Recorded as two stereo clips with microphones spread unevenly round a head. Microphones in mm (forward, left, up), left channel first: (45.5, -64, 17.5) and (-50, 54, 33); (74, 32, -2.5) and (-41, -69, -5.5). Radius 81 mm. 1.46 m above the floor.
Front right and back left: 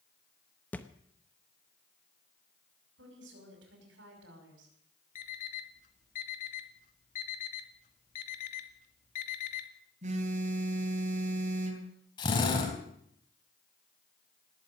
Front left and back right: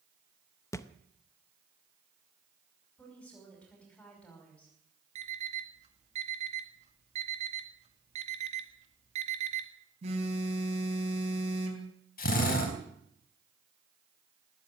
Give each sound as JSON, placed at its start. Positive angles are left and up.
{"t": 0.7, "sound": "a thud", "azimuth_deg": 30, "distance_m": 0.7}
{"t": 3.0, "sound": "a woman speaking", "azimuth_deg": 125, "distance_m": 5.5}
{"t": 5.2, "sound": "an alarm clock", "azimuth_deg": -95, "distance_m": 1.5}
{"t": 10.0, "sound": "a phone buzzing", "azimuth_deg": 170, "distance_m": 3.0}
{"t": 12.2, "sound": "a drill", "azimuth_deg": 15, "distance_m": 4.5}